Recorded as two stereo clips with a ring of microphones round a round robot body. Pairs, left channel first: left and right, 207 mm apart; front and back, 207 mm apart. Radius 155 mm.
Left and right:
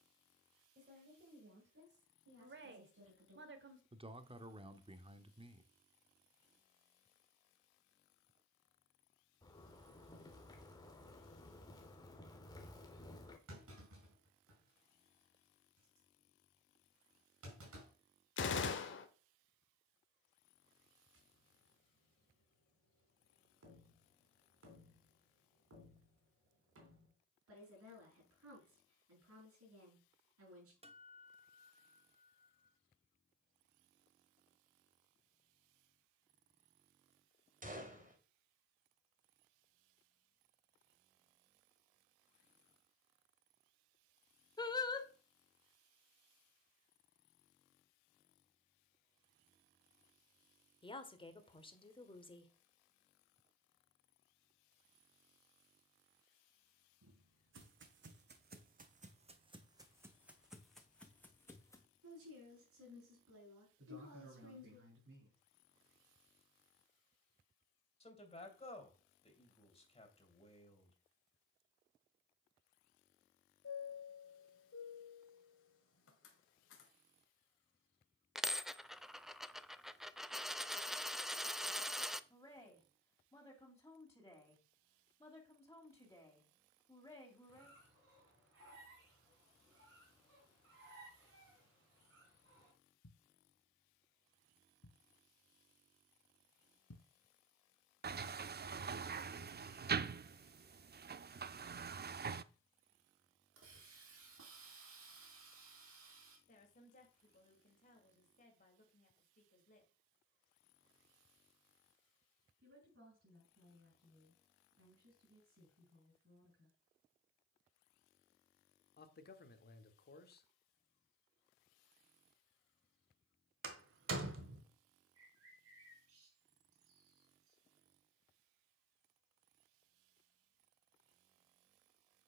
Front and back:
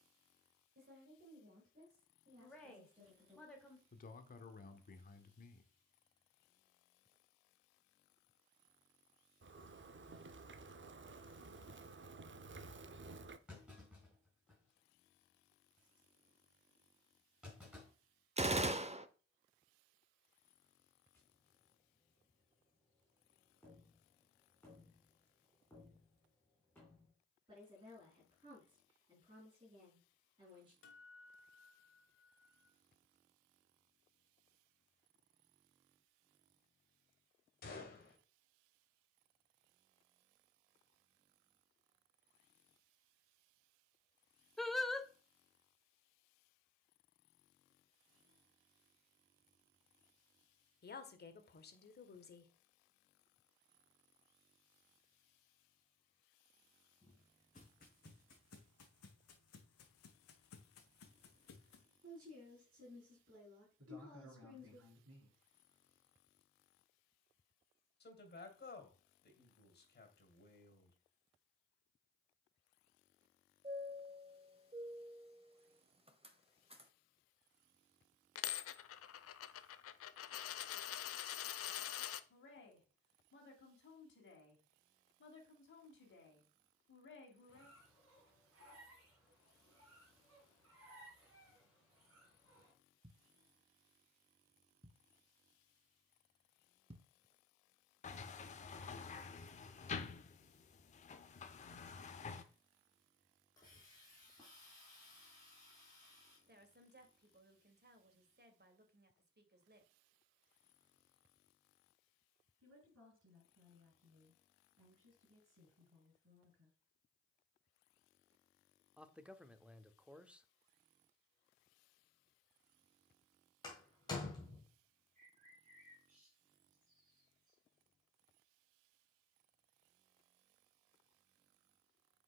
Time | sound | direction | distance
0.8 | a woman speaking | 145° right | 2.5 m
2.4 | a woman speaking | 85° right | 2.0 m
3.9 | a man speaking | 35° right | 1.0 m
9.4 | a zipper | 160° left | 0.7 m
13.5 | a clunk | 95° right | 4.5 m
18.4 | a gunshot | 120° left | 0.9 m
21.1 | tapping | 85° right | 3.5 m
27.5 | a woman speaking | 105° right | 5.5 m
30.8 | a guitar | 30° right | 1.3 m
37.6 | a gunshot | 45° right | 2.5 m
44.6 | singing | 85° left | 0.9 m
50.8 | a woman speaking | 30° left | 1.7 m
57.0 | footsteps | 80° right | 2.0 m
62.0 | a woman speaking | 120° right | 5.5 m
63.8 | a man speaking | 140° right | 5 m
68.0 | a man speaking | 30° left | 2.5 m
73.6 | a chime | 120° left | 1.7 m
78.3 | a dropped coin | straight ahead | 0.7 m
82.3 | a woman speaking | 15° left | 2.5 m
87.5 | a squeak | 135° right | 3.5 m
93.0 | a thud | 115° left | 0.9 m
98.0 | a sliding door | 55° right | 0.6 m
103.6 | a hiss | 80° right | 3 m
106.5 | a woman speaking | 145° left | 2 m
112.6 | a woman speaking | 140° right | 6.5 m
119.0 | a man speaking | 95° left | 1.2 m
123.6 | a door slam | 75° right | 1.7 m
125.2 | a bird | 115° right | 2.5 m